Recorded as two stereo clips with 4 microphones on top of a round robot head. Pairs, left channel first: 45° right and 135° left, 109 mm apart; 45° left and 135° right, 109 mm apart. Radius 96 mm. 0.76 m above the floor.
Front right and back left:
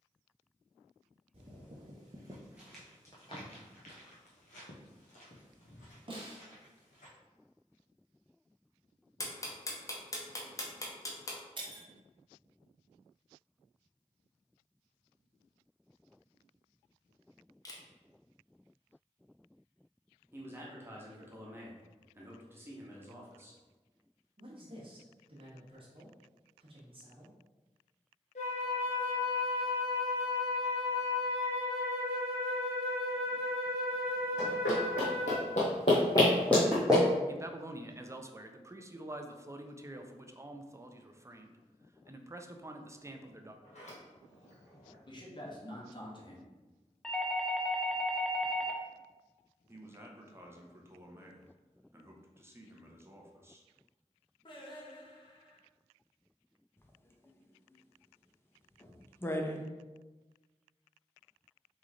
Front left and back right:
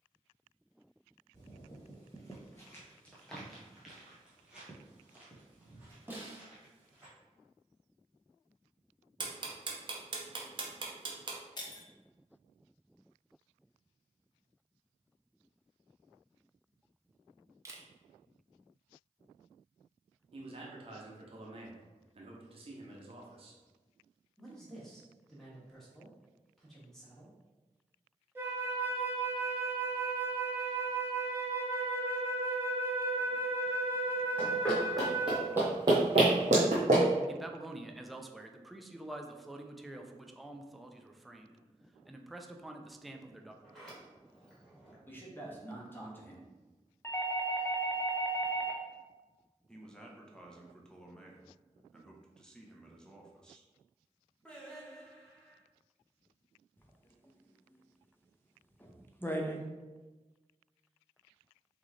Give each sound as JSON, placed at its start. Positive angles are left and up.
{"t": 1.3, "sound": "footsteps", "azimuth_deg": 105, "distance_m": 1.0}
{"t": 6.1, "sound": "a snare drum", "azimuth_deg": 155, "distance_m": 1.5}
{"t": 9.2, "sound": "ticking", "azimuth_deg": -100, "distance_m": 0.9}
{"t": 11.6, "sound": "breaking glass", "azimuth_deg": 90, "distance_m": 0.8}
{"t": 17.6, "sound": "a camera shutter", "azimuth_deg": -85, "distance_m": 0.8}
{"t": 20.3, "sound": "a man speaking", "azimuth_deg": -160, "distance_m": 1.0}
{"t": 24.4, "sound": "a man speaking", "azimuth_deg": 130, "distance_m": 1.2}
{"t": 28.4, "sound": "a flute", "azimuth_deg": -70, "distance_m": 0.8}
{"t": 34.4, "sound": "running footsteps", "azimuth_deg": -35, "distance_m": 1.9}
{"t": 37.3, "sound": "a man speaking", "azimuth_deg": 130, "distance_m": 0.5}
{"t": 43.6, "sound": "a sliding door", "azimuth_deg": -45, "distance_m": 1.7}
{"t": 45.1, "sound": "a man speaking", "azimuth_deg": -20, "distance_m": 1.4}
{"t": 47.0, "sound": "a doorbell", "azimuth_deg": 35, "distance_m": 0.8}
{"t": 49.7, "sound": "a man speaking", "azimuth_deg": 115, "distance_m": 0.8}
{"t": 54.5, "sound": "singing", "azimuth_deg": -35, "distance_m": 1.1}
{"t": 56.8, "sound": "writing", "azimuth_deg": -5, "distance_m": 0.6}